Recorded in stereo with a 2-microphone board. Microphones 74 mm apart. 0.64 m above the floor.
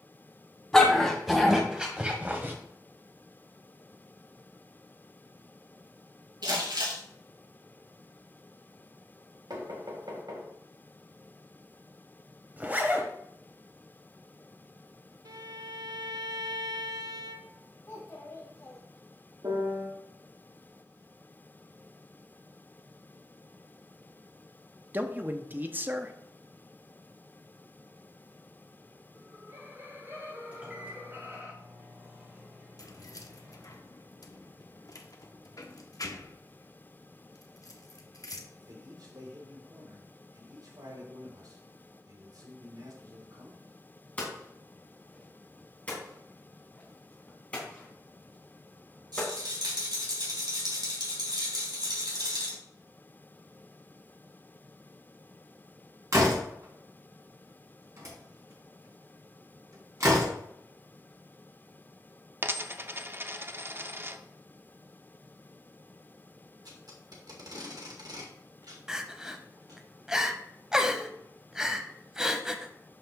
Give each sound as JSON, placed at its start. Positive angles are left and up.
{"t": 0.7, "sound": "a dog barking", "side_deg": 5, "distance_m": 1.9}
{"t": 6.4, "sound": "crumpling", "side_deg": -85, "distance_m": 3.5}
{"t": 9.5, "sound": "knocking", "side_deg": -75, "distance_m": 2.0}
{"t": 12.6, "sound": "a zipper", "side_deg": -25, "distance_m": 1.3}
{"t": 15.2, "sound": "a violin", "side_deg": -65, "distance_m": 0.6}
{"t": 17.9, "sound": "a child speaking", "side_deg": 35, "distance_m": 4.5}
{"t": 19.4, "sound": "a piano", "side_deg": -70, "distance_m": 2.5}
{"t": 24.9, "sound": "a man speaking", "side_deg": -30, "distance_m": 0.7}
{"t": 29.1, "sound": "laughter", "side_deg": -35, "distance_m": 3.0}
{"t": 30.5, "sound": "a microwave", "side_deg": -20, "distance_m": 2.5}
{"t": 32.8, "sound": "keys jangling", "side_deg": 55, "distance_m": 0.9}
{"t": 38.6, "sound": "a man speaking", "side_deg": -70, "distance_m": 3.0}
{"t": 44.2, "sound": "hammering", "side_deg": 20, "distance_m": 3.0}
{"t": 49.1, "sound": "a rattle", "side_deg": -85, "distance_m": 3.0}
{"t": 56.1, "sound": "a door slam", "side_deg": -50, "distance_m": 4.0}
{"t": 62.4, "sound": "a dropped coin", "side_deg": -30, "distance_m": 0.5}
{"t": 66.7, "sound": "tape being pulled", "side_deg": -70, "distance_m": 1.8}
{"t": 68.9, "sound": "crying", "side_deg": -10, "distance_m": 0.6}